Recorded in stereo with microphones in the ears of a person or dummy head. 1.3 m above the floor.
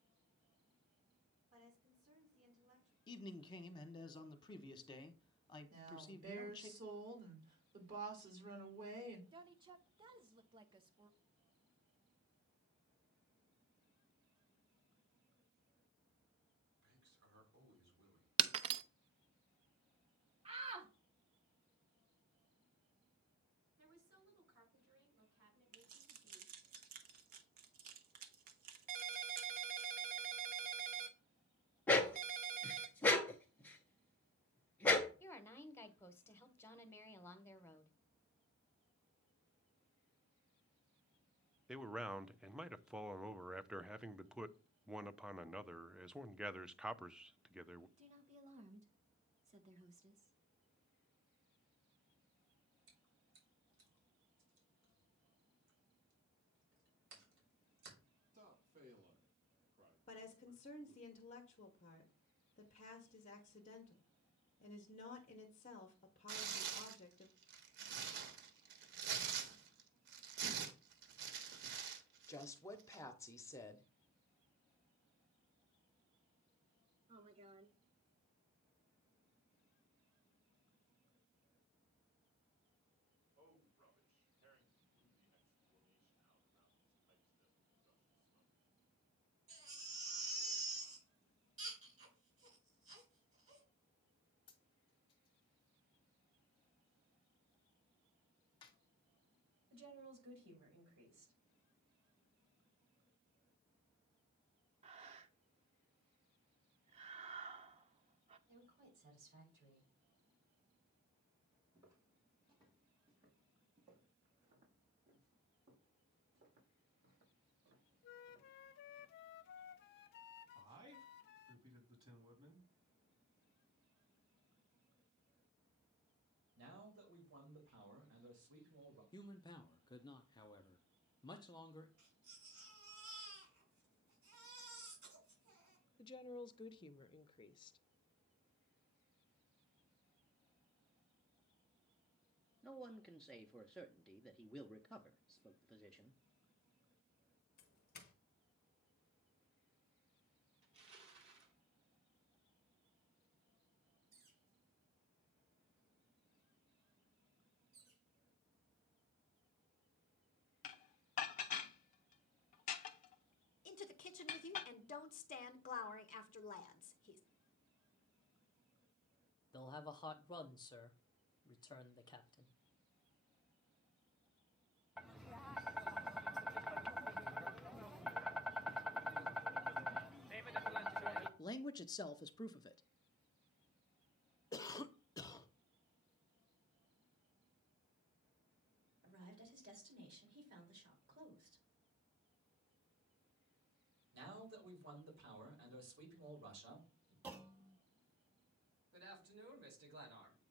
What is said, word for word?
But as concerns the intellectual... Evening came, and as on the previous day, I now perceived... Bears no sold, and the bosses run away, and... Johnny Chuck does look like a sport... Banks are always willing. Ah! There was so little carpentry or cabinet making to do. Here are nine guideposts to help John and Mary along their road. They were round and might have fallen over after having been put one upon another as one gathers coppers together. Do not be alarmed, said their hostess. Stop failing, cried. But as concerns the intellectual part, the past is accidental and is not in itself a part of the object of... Just what Patsy said. Oh my God. Oh, rubbish. Harrington threw the explanation out around these pipes that doesn't The general's good humor increased. They were quite satisfactory. Five? Repeated the Tin Woodman. Now that we've won the power and are sweet more... Human power could not, however, much longer... The general's good humor increased. No one can say for a certainty that he will recover, spoke the physician. Into the kitchen with you, and don't stand glowering after lads. He's... They'll have a hot run, sir, returned the captain. Language itself is proof of it. Arrived at his destination, he found the shop closed. Now that we've won the power and are sweeping all Russia... Good afternoon, Mister Glenarm.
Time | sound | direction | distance
1.5 | a woman speaking | 45° right (ahead or behind) | 4.5 m
3.1 | a man speaking | 25° left (ahead or behind) | 0.9 m
5.7 | a woman speaking | 50° right (ahead or behind) | 3.5 m
9.3 | a woman speaking | 30° right (ahead or behind) | 0.9 m
16.8 | a man speaking | 70° right (ahead or behind) | 4.5 m
18.4 | breaking glass | 35° right (ahead or behind) | 0.5 m
20.4 | a shout | 35° right (ahead or behind) | 1.3 m
23.8 | a woman speaking | 70° right (ahead or behind) | 5.5 m
25.7 | keys jangling | 55° right (ahead or behind) | 1.0 m
28.9 | a ringtone | 45° right (ahead or behind) | 0.8 m
31.9 | a dog barking | 5° left (ahead or behind) | 0.8 m
35.2 | a woman speaking | 10° left (ahead or behind) | 1.0 m
41.7 | a man speaking | 5° right (ahead or behind) | 0.5 m
48.0 | a woman speaking | 40° right (ahead or behind) | 1.3 m
52.9 | chewing | 70° right (ahead or behind) | 3.5 m
58.3 | a man speaking | 45° right (ahead or behind) | 2 m
60.1 | a woman speaking | 35° left (ahead or behind) | 1.2 m
66.3 | tearing paper | 65° right (ahead or behind) | 1.3 m
72.3 | a woman speaking | 15° left (ahead or behind) | 0.9 m
77.1 | a woman speaking | 30° right (ahead or behind) | 0.7 m
83.3 | a man speaking | 70° right (ahead or behind) | 6.5 m
89.5 | a baby crying | 40° right (ahead or behind) | 4 m
94.5 | a dropped coin | 30° left (ahead or behind) | 0.9 m
99.7 | a woman speaking | 60° right (ahead or behind) | 5.5 m
104.8 | breathing | 35° right (ahead or behind) | 0.8 m
108.5 | a woman speaking | 55° right (ahead or behind) | 6 m
111.8 | footsteps | 20° right (ahead or behind) | 2 m
118.0 | a flute | 60° left (ahead or behind) | 0.5 m
120.5 | a man speaking | 35° right (ahead or behind) | 3 m
126.6 | a man speaking | 85° right | 1.9 m
129.1 | a man speaking | 15° left (ahead or behind) | 0.7 m
132.0 | a baby crying | 55° right (ahead or behind) | 5 m
136.0 | a woman speaking | 25° left (ahead or behind) | 0.6 m
142.6 | a man speaking | centre (ahead or behind) | 0.6 m
147.6 | a doorbell | 45° left (ahead or behind) | 1.1 m
150.6 | crushing | 35° right (ahead or behind) | 1.1 m
154.1 | a bird | 70° right (ahead or behind) | 3.5 m
160.6 | dishes clattering | 45° left (ahead or behind) | 0.7 m
163.7 | a woman speaking | 40° left (ahead or behind) | 1.0 m
169.5 | a man speaking | 20° left (ahead or behind) | 0.8 m
175.0 | tapping | 5° right (ahead or behind) | 0.6 m
181.4 | a man speaking | 15° left (ahead or behind) | 0.5 m
184.5 | a cough | 20° left (ahead or behind) | 0.8 m
189.0 | a woman speaking | 50° right (ahead or behind) | 4.5 m
194.1 | a man speaking | 70° right (ahead or behind) | 3.5 m
197.2 | a clunk | 10° right (ahead or behind) | 0.8 m
198.9 | a man speaking | 70° right (ahead or behind) | 4.5 m